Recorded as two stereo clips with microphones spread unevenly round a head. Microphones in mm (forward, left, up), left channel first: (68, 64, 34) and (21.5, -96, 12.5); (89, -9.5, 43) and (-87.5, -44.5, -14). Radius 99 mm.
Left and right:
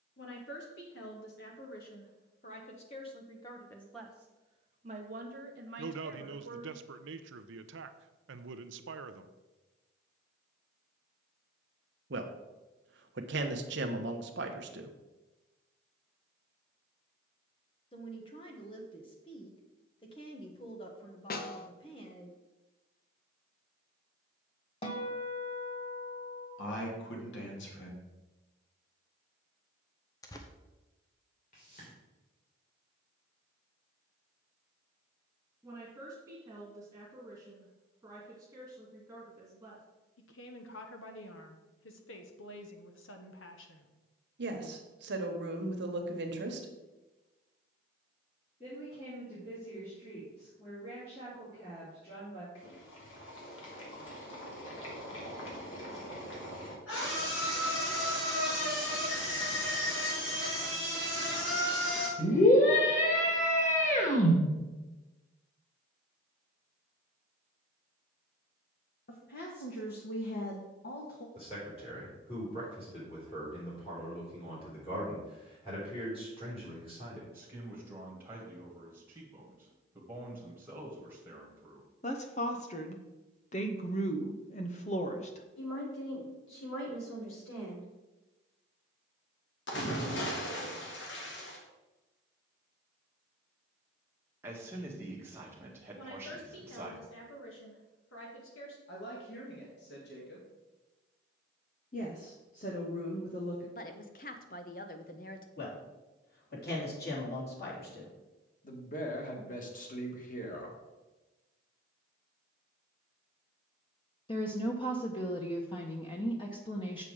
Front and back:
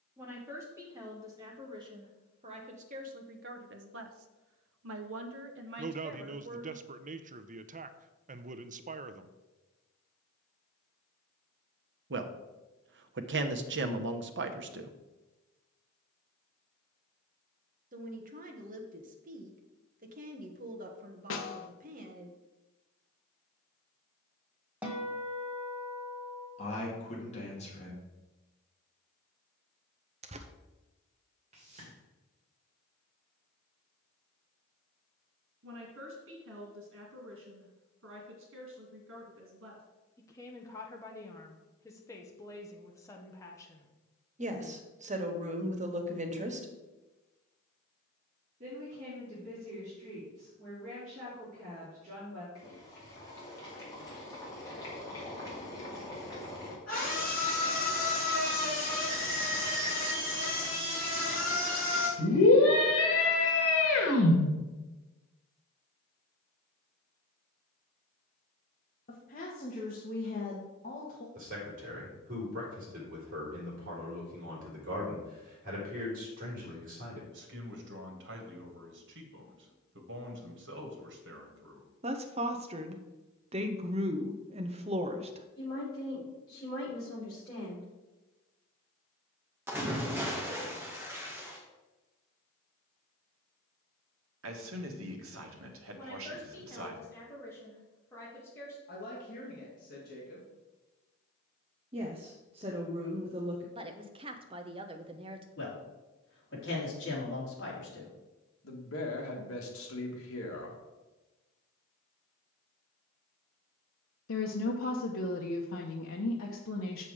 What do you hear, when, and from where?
0.2 s a woman speaking: 110° left, 2.5 m; by 6.8 s 125° right, 1.5 m
5.8 s a man speaking: 115° right, 0.6 m
12.1 s a man speaking: 145° right, 0.9 m
17.9 s a woman speaking: 140° left, 1.2 m
21.3 s a snare drum: 40° left, 0.8 m
24.8 s a guitar: 90° left, 1.5 m
26.6 s a man speaking: 70° left, 2 m
30.2 s tearing paper: 150° left, 0.7 m
31.5 s a whoosh: 130° left, 3 m
35.6 s a woman speaking: 175° left, 2.5 m
40.2 s a woman speaking: 90° left, 1.2 m
44.4 s a woman speaking: 125° right, 1.4 m
48.6 s a woman speaking: 135° left, 3.5 m
52.5 s boiling: 80° left, 2.5 m
56.9 s a scream: 95° left, 4.5 m
62.2 s a scream: 30° left, 2.5 m
69.1 s a woman speaking: 55° left, 1.2 m
71.3 s a man speaking: 140° left, 4 m
77.3 s a man speaking: 175° left, 2.0 m
82.0 s a woman speaking: 130° left, 0.8 m
85.6 s a woman speaking: 80° left, 5 m
89.7 s a splash: 110° left, 1.5 m
94.4 s a man speaking: 175° left, 1.5 m
96.0 s a woman speaking: 90° left, 2 m
98.9 s a woman speaking: 55° left, 2 m
101.9 s a woman speaking: 130° left, 0.8 m
103.8 s a woman speaking: 120° left, 0.7 m
105.6 s a man speaking: 50° left, 3.5 m
108.6 s a man speaking: 35° left, 2 m
114.3 s a woman speaking: 15° left, 0.9 m